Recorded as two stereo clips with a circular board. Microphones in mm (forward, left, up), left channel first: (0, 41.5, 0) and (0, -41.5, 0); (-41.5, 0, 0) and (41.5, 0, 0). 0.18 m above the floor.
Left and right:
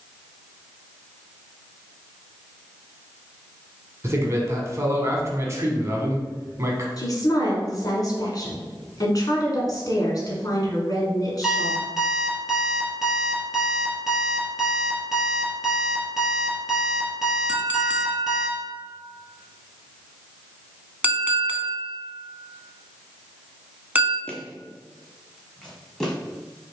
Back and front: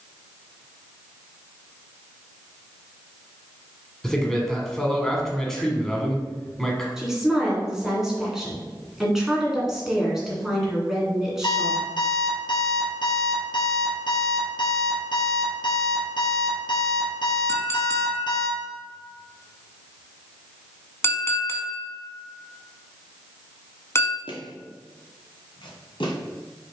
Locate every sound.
4.0 s a man speaking: 100° right, 1.2 m
7.0 s a woman speaking: 80° left, 1.6 m
11.4 s an alarm clock: 175° right, 2.0 m
17.5 s a clink: 150° right, 0.7 m
24.3 s footsteps: 170° left, 1.3 m; by 26.2 s 175° left, 2.5 m